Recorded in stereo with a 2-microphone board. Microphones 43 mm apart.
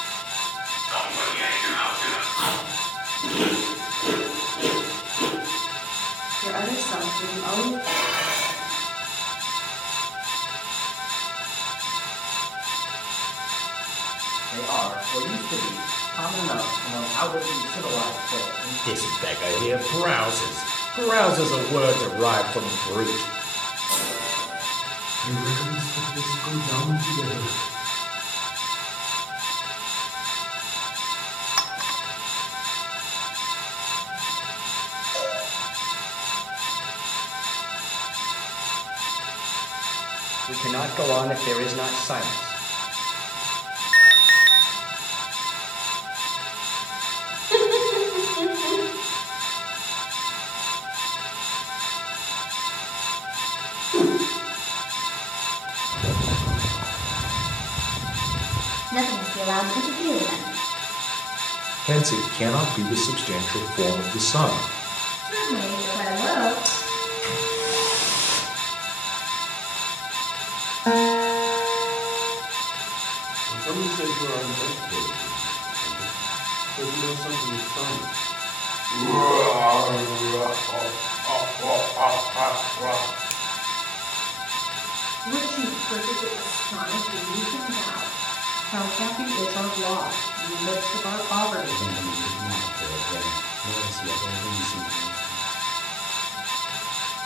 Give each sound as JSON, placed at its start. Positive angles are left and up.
{"t": 0.9, "sound": "whispering", "side_deg": 10, "distance_m": 4.0}
{"t": 2.3, "sound": "chewing", "side_deg": 15, "distance_m": 4.5}
{"t": 6.4, "sound": "a woman speaking", "side_deg": 20, "distance_m": 3.0}
{"t": 7.9, "sound": "dishes clattering", "side_deg": -25, "distance_m": 1.2}
{"t": 14.5, "sound": "a man speaking", "side_deg": 70, "distance_m": 2.0}
{"t": 18.9, "sound": "a man speaking", "side_deg": -5, "distance_m": 0.9}
{"t": 23.9, "sound": "a chime", "side_deg": -40, "distance_m": 4.5}
{"t": 25.2, "sound": "a woman speaking", "side_deg": 10, "distance_m": 3.0}
{"t": 31.6, "sound": "a clink", "side_deg": -25, "distance_m": 0.6}
{"t": 35.1, "sound": "a cowbell", "side_deg": 0, "distance_m": 6.0}
{"t": 40.5, "sound": "a man speaking", "side_deg": -25, "distance_m": 1.1}
{"t": 43.9, "sound": "an alarm", "side_deg": 25, "distance_m": 0.7}
{"t": 47.5, "sound": "laughter", "side_deg": -50, "distance_m": 3.0}
{"t": 53.9, "sound": "a whoosh", "side_deg": 10, "distance_m": 6.0}
{"t": 55.9, "sound": "a rattle", "side_deg": 25, "distance_m": 0.5}
{"t": 58.9, "sound": "a woman speaking", "side_deg": -35, "distance_m": 2.5}
{"t": 61.9, "sound": "a man speaking", "side_deg": 5, "distance_m": 1.0}
{"t": 65.2, "sound": "a woman speaking", "side_deg": -5, "distance_m": 6.0}
{"t": 66.7, "sound": "breathing", "side_deg": 75, "distance_m": 5.0}
{"t": 70.9, "sound": "a guitar", "side_deg": 65, "distance_m": 1.2}
{"t": 73.5, "sound": "a man speaking", "side_deg": -20, "distance_m": 1.6}
{"t": 78.9, "sound": "laughter", "side_deg": -50, "distance_m": 3.0}
{"t": 83.3, "sound": "a finger snap", "side_deg": 40, "distance_m": 0.8}
{"t": 85.2, "sound": "a woman speaking", "side_deg": 30, "distance_m": 3.0}
{"t": 88.7, "sound": "a woman speaking", "side_deg": 40, "distance_m": 3.0}
{"t": 91.7, "sound": "a man speaking", "side_deg": -5, "distance_m": 2.0}